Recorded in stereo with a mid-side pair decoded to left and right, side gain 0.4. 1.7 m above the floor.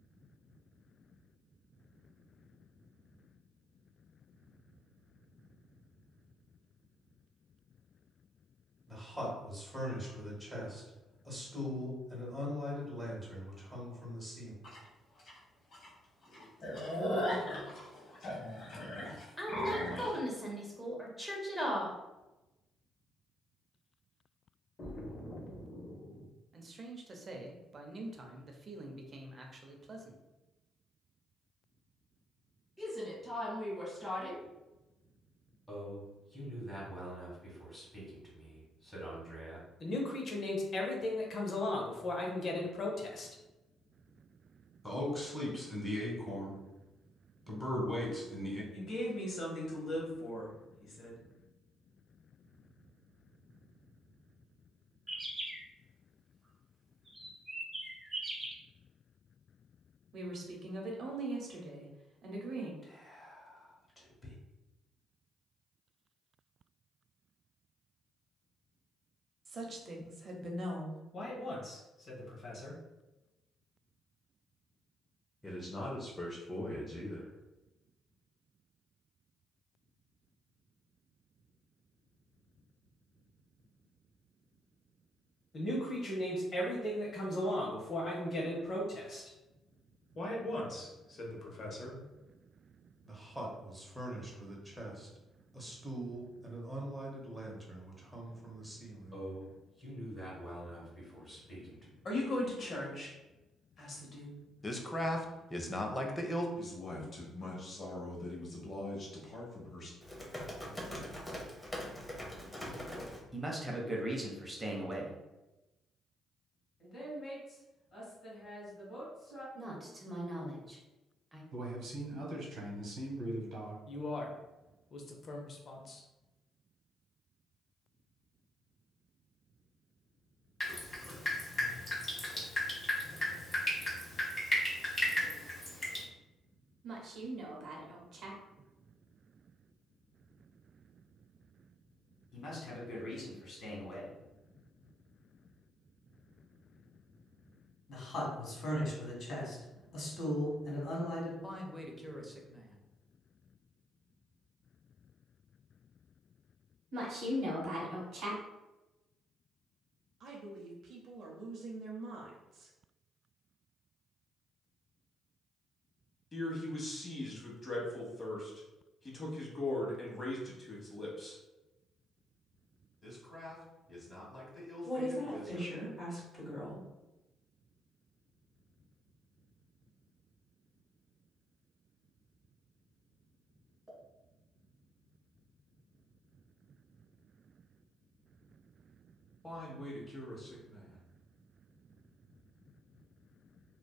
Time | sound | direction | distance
8.9 | a man speaking | straight ahead | 1.3 m
14.6 | chewing | 65° left | 0.9 m
19.4 | a woman speaking | straight ahead | 0.9 m
24.8 | a splash | 50° left | 0.6 m
26.5 | a man speaking | 40° right | 0.6 m
32.8 | a woman speaking | straight ahead | 1.8 m
35.7 | a man speaking | straight ahead | 1.4 m
39.8 | a man speaking | 55° left | 0.6 m
44.8 | a man speaking | 15° left | 1.5 m
48.7 | a woman speaking | 65° left | 1.1 m
55.1 | a bird | 15° right | 0.8 m
60.1 | a woman speaking | 60° right | 0.8 m
62.8 | whispering | 20° left | 1.4 m
69.5 | a woman speaking | 50° right | 0.7 m
71.1 | a man speaking | 60° left | 1.6 m
75.4 | a man speaking | 20° left | 0.5 m
85.5 | a man speaking | 55° left | 0.6 m
90.2 | a man speaking | 50° left | 0.8 m
93.0 | a man speaking | 5° right | 0.8 m
99.1 | a man speaking | 15° left | 1.5 m
102.0 | a woman speaking | 50° left | 1.1 m
104.6 | a man speaking | 20° left | 0.5 m
106.6 | a man speaking | 45° left | 1.1 m
110.0 | typing on a keyboard | 15° left | 0.7 m
113.3 | a man speaking | 15° right | 0.6 m
116.8 | a woman speaking | 50° left | 1.4 m
119.5 | a woman speaking | 25° right | 0.8 m
121.5 | a man speaking | 65° right | 1.0 m
123.9 | a man speaking | 50° left | 0.5 m
130.6 | dripping | 30° left | 1.3 m
136.8 | a woman speaking | 65° right | 0.7 m
142.3 | a man speaking | 60° left | 1.2 m
147.9 | a man speaking | 65° left | 1.2 m
151.4 | a woman speaking | 5° right | 0.6 m
156.9 | a woman speaking | 65° right | 1.0 m
160.2 | a woman speaking | 65° right | 0.6 m
166.3 | a man speaking | 30° left | 1.1 m
173.0 | a man speaking | 20° left | 1.4 m
174.8 | a woman speaking | 15° left | 1.4 m
183.9 | a pop | 25° right | 1.2 m
189.4 | a woman speaking | 20° left | 1.1 m